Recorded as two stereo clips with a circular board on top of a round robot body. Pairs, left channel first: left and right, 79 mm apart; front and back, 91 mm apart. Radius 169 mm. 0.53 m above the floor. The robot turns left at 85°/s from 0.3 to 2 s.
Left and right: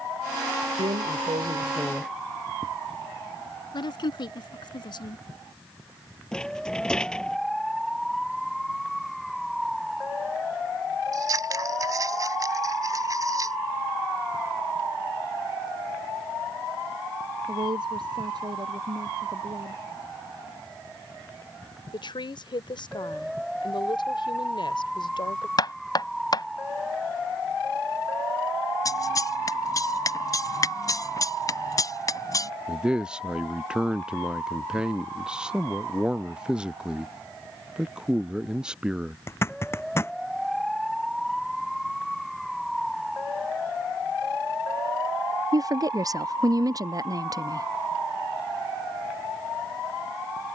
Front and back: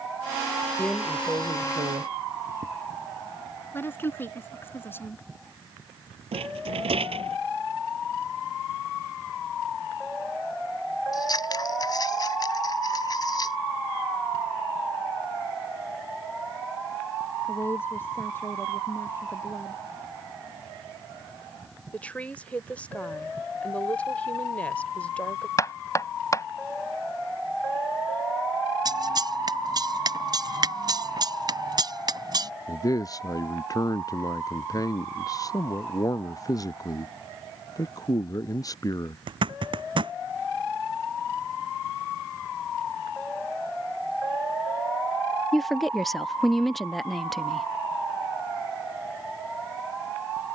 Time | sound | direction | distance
0.8 | a drawer | 70° right | ?
3.7 | a woman speaking | 70° left | ?
6.3 | a rattle | 170° left | ?
11.1 | scissors | 45° right | ?
17.5 | a woman speaking | 65° right | ?
21.9 | a woman speaking | 75° left | ?
25.6 | knocking | 55° left | ?
28.9 | scissors | 135° left | ?
32.7 | a man speaking | 15° right | ?
39.3 | a zipper | 150° left | ?
45.5 | a woman speaking | 85° right | ?